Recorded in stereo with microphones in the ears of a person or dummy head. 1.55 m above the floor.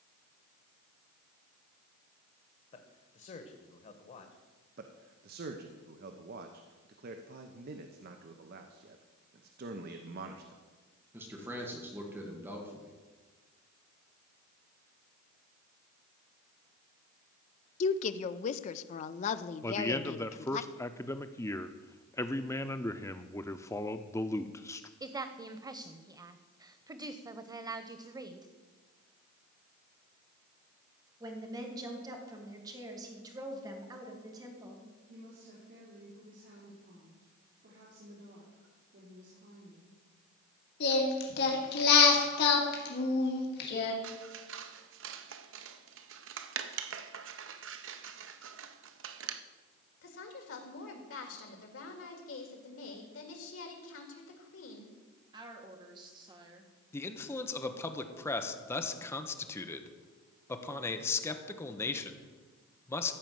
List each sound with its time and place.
2.7 s a man speaking: 35° left (ahead or behind), 0.9 m
4.8 s a man speaking: 55° right (ahead or behind), 0.9 m
11.1 s a man speaking: 10° right (ahead or behind), 2.0 m
17.8 s a woman speaking: 45° left (ahead or behind), 0.5 m
19.6 s a man speaking: 10° left (ahead or behind), 0.5 m
25.0 s a woman speaking: 25° right (ahead or behind), 0.8 m
31.2 s a woman speaking: 20° right (ahead or behind), 2.5 m
35.1 s a woman speaking: 65° right (ahead or behind), 4 m
40.8 s singing: 65° left (ahead or behind), 2 m
44.0 s scissors: 75° right (ahead or behind), 0.8 m
50.0 s a woman speaking: 75° left (ahead or behind), 2.0 m
55.3 s a woman speaking: 25° right (ahead or behind), 2 m
56.9 s a man speaking: 20° left (ahead or behind), 1.1 m